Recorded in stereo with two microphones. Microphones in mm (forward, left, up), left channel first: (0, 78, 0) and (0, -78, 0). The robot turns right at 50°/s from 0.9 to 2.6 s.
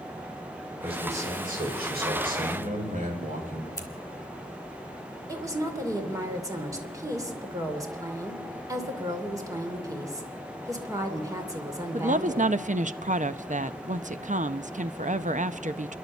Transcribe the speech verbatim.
As the sun set, she saw the same young man walking. It was not that he admired so much the piece the girl was playing, as the girl who was playing the piece. His pride in Patsy was unbounded. But love is not a finished product that, once it comes, can forever after be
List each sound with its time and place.
0.8 s a man speaking: 140° right, 4 m; by 3.7 s 55° right, 4 m
3.8 s scissors: 20° left (ahead or behind), 2.5 m
5.3 s a woman speaking: 20° right (ahead or behind), 2.5 m
11.9 s a woman speaking: 55° right (ahead or behind), 0.7 m